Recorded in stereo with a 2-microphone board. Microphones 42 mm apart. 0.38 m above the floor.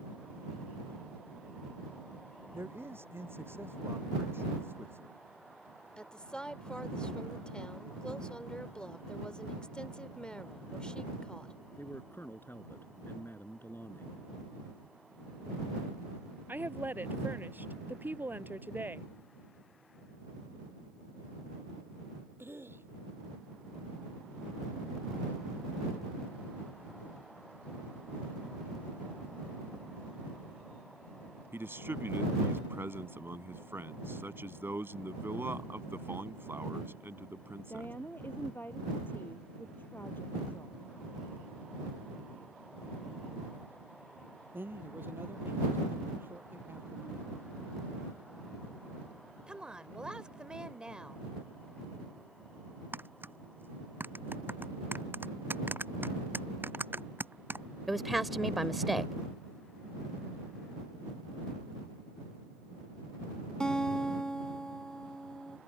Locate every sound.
2.5 s a man speaking: 70° right (ahead or behind)
6.0 s a woman speaking: 25° left (ahead or behind)
11.8 s a man speaking: 60° left (ahead or behind)
16.5 s a woman speaking: 55° right (ahead or behind)
22.4 s a cough: 70° right (ahead or behind)
31.5 s a man speaking: 70° right (ahead or behind)
37.7 s a woman speaking: 55° left (ahead or behind)
44.5 s a man speaking: 60° right (ahead or behind)
49.5 s a woman speaking: 20° right (ahead or behind)
52.9 s tapping: 55° right (ahead or behind)
57.9 s a woman speaking: centre (ahead or behind)
63.6 s a guitar: 20° left (ahead or behind)